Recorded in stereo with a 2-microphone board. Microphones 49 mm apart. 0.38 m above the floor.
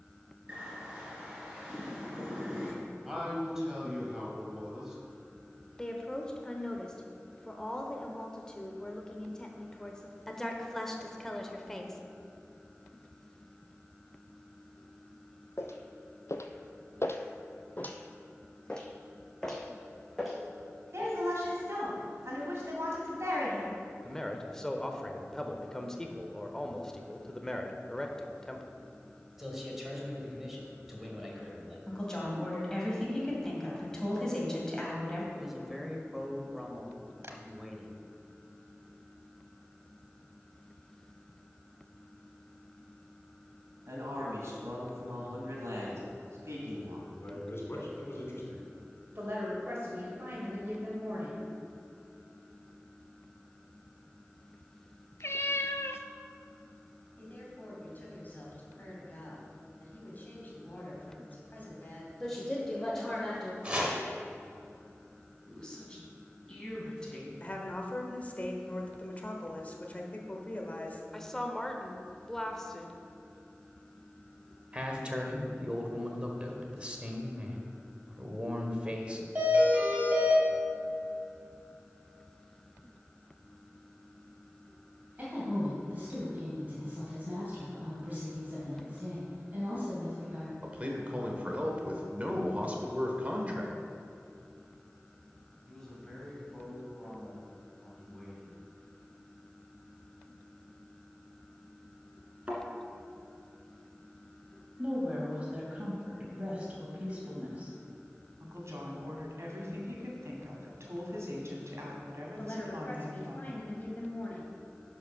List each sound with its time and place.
0.5 s a bird: 20° right (ahead or behind), 3 m
3.0 s a man speaking: 10° right (ahead or behind), 2.5 m
5.8 s a woman speaking: 15° left (ahead or behind), 0.8 m
10.3 s a woman speaking: 10° left (ahead or behind), 1.0 m
15.6 s footsteps: 60° left (ahead or behind), 1.0 m; by 21.1 s 5° right (ahead or behind), 2.5 m
20.9 s a woman speaking: 65° right (ahead or behind), 2 m
24.0 s a man speaking: 15° left (ahead or behind), 0.8 m
29.4 s a man speaking: centre (ahead or behind), 2 m
31.9 s a woman speaking: 10° left (ahead or behind), 2.5 m
35.3 s a man speaking: 5° right (ahead or behind), 1.3 m
37.2 s tapping: 55° right (ahead or behind), 0.9 m
43.9 s a man speaking: 65° right (ahead or behind), 2 m
47.1 s a man speaking: 50° left (ahead or behind), 3 m
49.1 s a woman speaking: 40° right (ahead or behind), 1.9 m
55.2 s a cat meowing: 60° left (ahead or behind), 0.6 m
57.2 s a woman speaking: 40° left (ahead or behind), 3 m
62.2 s a woman speaking: 10° left (ahead or behind), 1.2 m
63.6 s chopping: 20° right (ahead or behind), 1.8 m
65.5 s a woman speaking: 15° left (ahead or behind), 2.5 m
67.4 s a woman speaking: 30° left (ahead or behind), 1.1 m
71.1 s a woman speaking: 10° left (ahead or behind), 0.8 m
74.7 s a man speaking: 20° right (ahead or behind), 1.3 m
79.3 s a doorbell: 35° right (ahead or behind), 3 m
85.2 s a woman speaking: 35° right (ahead or behind), 2.5 m
90.6 s a man speaking: 25° right (ahead or behind), 1.3 m
95.7 s a man speaking: 10° left (ahead or behind), 2 m
102.5 s a thud: 25° right (ahead or behind), 2 m
104.8 s a woman speaking: 30° right (ahead or behind), 2.5 m
108.4 s a woman speaking: 65° right (ahead or behind), 2 m
112.4 s a woman speaking: 35° left (ahead or behind), 2.5 m